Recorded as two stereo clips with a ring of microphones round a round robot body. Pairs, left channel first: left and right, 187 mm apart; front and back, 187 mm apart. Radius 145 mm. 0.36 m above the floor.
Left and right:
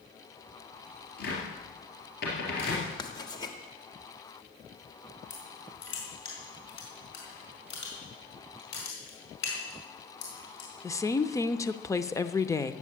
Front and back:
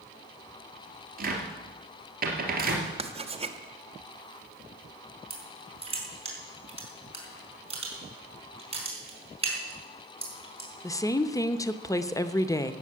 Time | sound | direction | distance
1.2 | a cupboard door | 140° left | 3.5 m
3.0 | writing | 145° left | 1.3 m
5.3 | crushing | 120° left | 4.5 m
10.8 | a woman speaking | 45° left | 0.8 m